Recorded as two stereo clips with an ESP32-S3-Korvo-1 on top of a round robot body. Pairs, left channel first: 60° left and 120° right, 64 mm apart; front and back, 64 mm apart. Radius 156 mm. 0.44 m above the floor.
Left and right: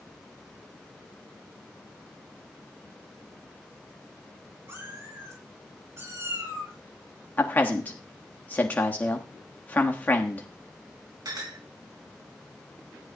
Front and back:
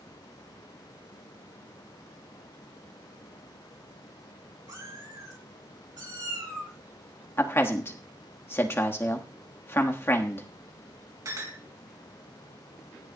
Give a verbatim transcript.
"A present," said Drysdale, "from a friend."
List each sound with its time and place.
4.7 s a cat meowing: 165° right, 4 m
7.4 s a man speaking: 20° left, 1.6 m
11.2 s a clink: 145° right, 3 m